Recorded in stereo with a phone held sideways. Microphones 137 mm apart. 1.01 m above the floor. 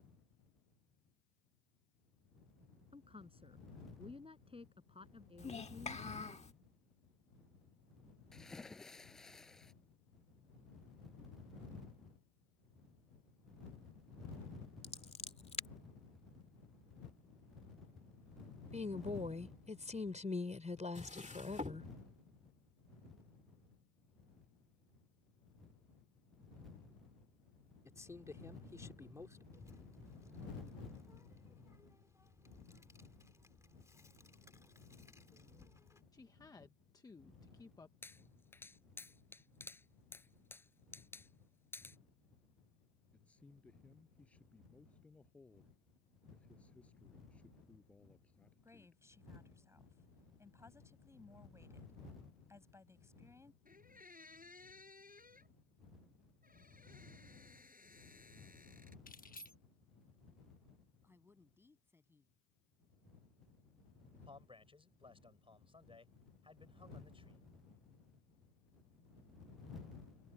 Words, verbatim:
Come, come, sir. Will you not take a pot of ale with me? Being a boy, it seemed to me it had lasted forever. It seemed to him he should be most... She had, too, to keep up... It seemed to him he should be most in a hole if his history should prove all a platitude. Grave she found herself, and positively more weighted, as by the experience... I would indeed, said he. Palm branches, blessed on Palm Sunday, had been hung on the tree.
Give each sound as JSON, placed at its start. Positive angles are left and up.
{"t": 2.9, "sound": "a woman speaking", "side_deg": -40}
{"t": 5.4, "sound": "a child speaking", "side_deg": 50}
{"t": 8.3, "sound": "a splash", "side_deg": 5}
{"t": 14.8, "sound": "scissors", "side_deg": 45}
{"t": 18.7, "sound": "a woman speaking", "side_deg": -55}
{"t": 20.9, "sound": "a drawer", "side_deg": -60}
{"t": 27.9, "sound": "a man speaking", "side_deg": -20}
{"t": 29.5, "sound": "a child speaking", "side_deg": -20}
{"t": 36.1, "sound": "a woman speaking", "side_deg": 25}
{"t": 38.0, "sound": "a pop", "side_deg": 15}
{"t": 43.1, "sound": "a man speaking", "side_deg": 10}
{"t": 48.6, "sound": "a woman speaking", "side_deg": -20}
{"t": 53.6, "sound": "a squeak", "side_deg": -85}
{"t": 59.1, "sound": "keys jangling", "side_deg": 80}
{"t": 61.0, "sound": "a woman speaking", "side_deg": -15}
{"t": 64.3, "sound": "a man speaking", "side_deg": -40}